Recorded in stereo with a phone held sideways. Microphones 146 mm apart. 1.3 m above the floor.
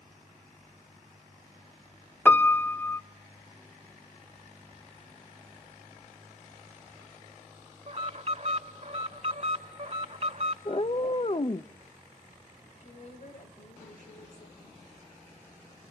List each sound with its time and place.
2.2 s a piano: 15° left (ahead or behind), 0.6 m
7.9 s an alarm: 45° right (ahead or behind), 2 m
10.7 s a cat meowing: 40° left (ahead or behind), 0.5 m
12.8 s a woman speaking: 70° left (ahead or behind), 5 m